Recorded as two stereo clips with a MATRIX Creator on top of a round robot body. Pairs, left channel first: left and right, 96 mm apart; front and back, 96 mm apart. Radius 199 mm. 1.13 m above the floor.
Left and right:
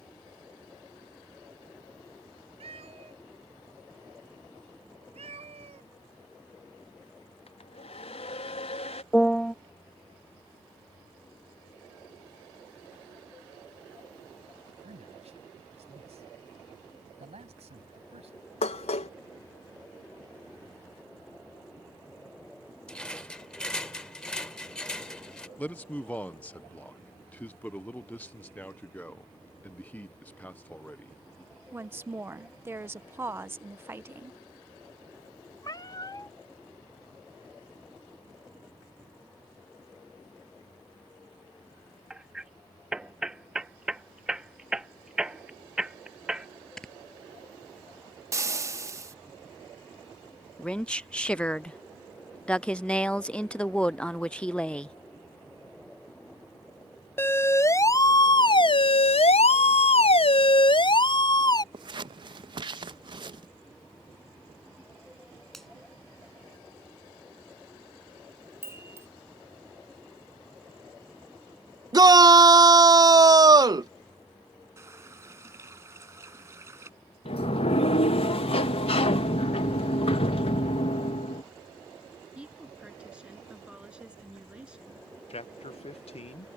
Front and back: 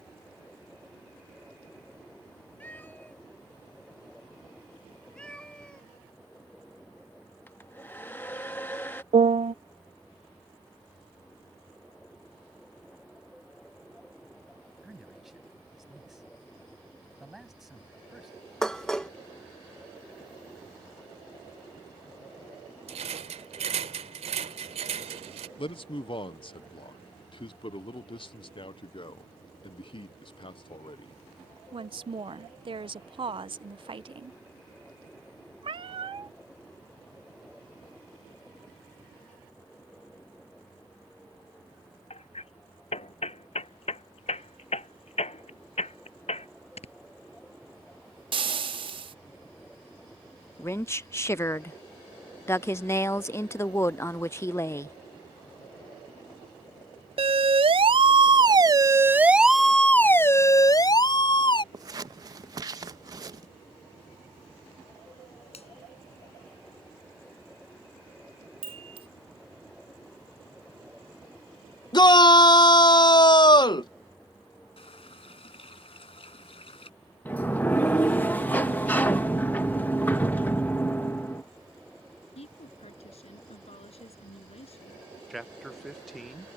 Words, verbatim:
Let us move on, said Block. "'Tis but a little distance now to go, and the heat is past already." Once more, there is a pause in the fighting. Wrench shivered, dug his nails into the wood on which he lay. Goal! Equal partition abolishes emulation. Chapter fifteen.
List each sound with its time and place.
2.6 s a cat meowing: 75° right; by 5.9 s 80° right
7.5 s a hair dryer: 70° left
9.1 s a piano: 175° left
14.8 s a man speaking: 90° right
18.6 s dishes clattering: 85° left
22.9 s a rattle: 175° left
25.6 s a man speaking: 20° left
31.7 s a woman speaking: 155° right
35.6 s a cat meowing: 145° left
42.1 s hammering: 5° right
46.8 s snoring: 5° left
48.3 s frying: 150° right
50.6 s a woman speaking: 20° left
57.2 s a siren: 160° left; by 61.6 s 40° left
61.7 s scissors: 130° right
65.5 s a finger snap: 5° left
68.6 s a chime: 155° right
71.9 s a shout: 40° right
74.8 s a running tap: 25° right
77.2 s a sliding door: 70° left
82.3 s a woman speaking: 10° right
85.3 s a man speaking: 90° left